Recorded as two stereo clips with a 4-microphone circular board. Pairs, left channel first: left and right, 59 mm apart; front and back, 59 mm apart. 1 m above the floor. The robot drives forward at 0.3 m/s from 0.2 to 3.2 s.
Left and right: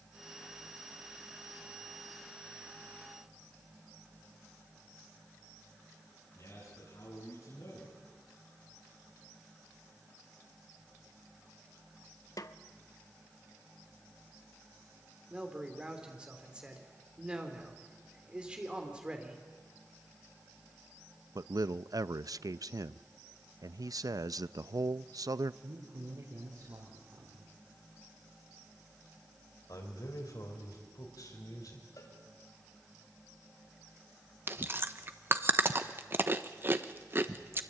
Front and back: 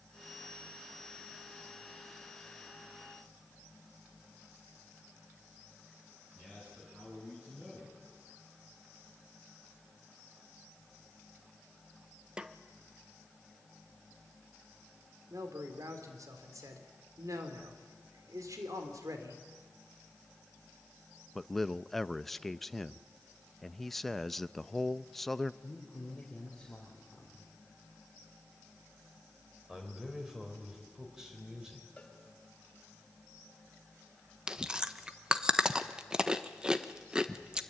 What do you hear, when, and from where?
6.3 s a man speaking: 115° left, 10 m
12.4 s a snare drum: 105° left, 0.9 m
15.3 s a man speaking: 165° right, 3.5 m
21.4 s a man speaking: 85° right, 0.5 m
25.6 s a man speaking: 75° right, 3.5 m
29.7 s a man speaking: 95° left, 4.5 m
32.0 s a cowbell: 75° left, 4.5 m
34.5 s chewing: 115° right, 1.0 m